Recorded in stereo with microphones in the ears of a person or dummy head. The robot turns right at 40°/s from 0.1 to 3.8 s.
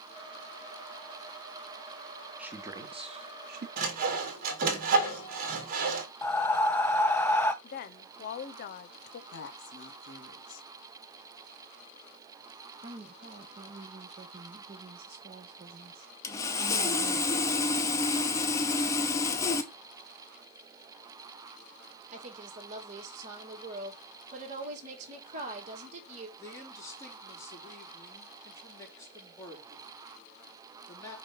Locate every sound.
2.4 s a man speaking: 175° right, 0.8 m; by 3.7 s 125° right, 0.8 m
3.8 s sawing: 50° right (ahead or behind), 2.5 m
6.2 s breathing: 15° left (ahead or behind), 0.7 m
7.6 s a woman speaking: 50° left (ahead or behind), 0.7 m
9.3 s a woman speaking: 65° left (ahead or behind), 1.7 m
12.8 s a woman speaking: 35° right (ahead or behind), 1.3 m
16.2 s sawing: 15° left (ahead or behind), 1.0 m
22.1 s a woman speaking: 45° right (ahead or behind), 2.5 m
26.4 s a man speaking: 15° left (ahead or behind), 4 m